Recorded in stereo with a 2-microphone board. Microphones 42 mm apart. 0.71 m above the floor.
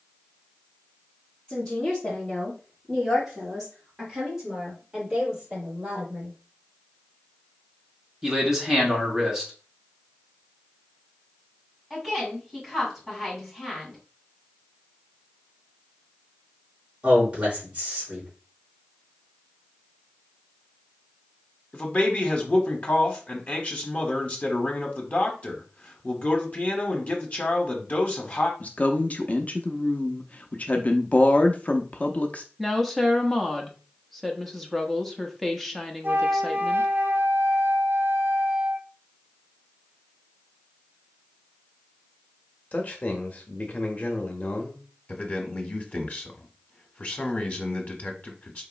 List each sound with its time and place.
1.5 s a woman speaking: 20° left (ahead or behind), 1.6 m; by 6.3 s 30° right (ahead or behind), 3.5 m
8.2 s a man speaking: 5° right (ahead or behind), 1.7 m
11.9 s a woman speaking: 5° right (ahead or behind), 2.5 m
17.0 s a man speaking: 25° right (ahead or behind), 2.5 m
21.7 s a man speaking: 35° left (ahead or behind), 1.1 m
28.6 s a woman speaking: 35° left (ahead or behind), 0.6 m
32.6 s a woman speaking: 5° left (ahead or behind), 0.9 m
36.0 s a flute: 55° right (ahead or behind), 0.6 m
42.7 s a man speaking: 35° left (ahead or behind), 0.9 m
45.1 s a man speaking: 40° left (ahead or behind), 1.0 m